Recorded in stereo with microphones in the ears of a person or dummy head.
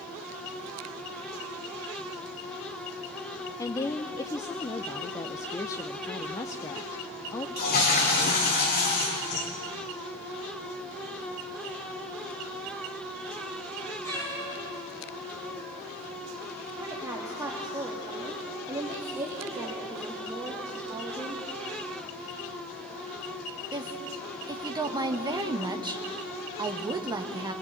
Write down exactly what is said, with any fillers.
And then, if you saw nobody that was fiercer than Patty Muskrat, oh, If, if you don't mind very much, I would like to have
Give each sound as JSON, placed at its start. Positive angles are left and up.
{"t": 3.6, "sound": "a woman speaking", "side_deg": 15, "distance_m": 0.7}
{"t": 7.6, "sound": "a toilet flushing", "side_deg": 50, "distance_m": 2.5}
{"t": 14.0, "sound": "a cat meowing", "side_deg": 15, "distance_m": 6.0}
{"t": 16.8, "sound": "a woman speaking", "side_deg": -10, "distance_m": 2.5}
{"t": 23.7, "sound": "a woman speaking", "side_deg": -20, "distance_m": 1.3}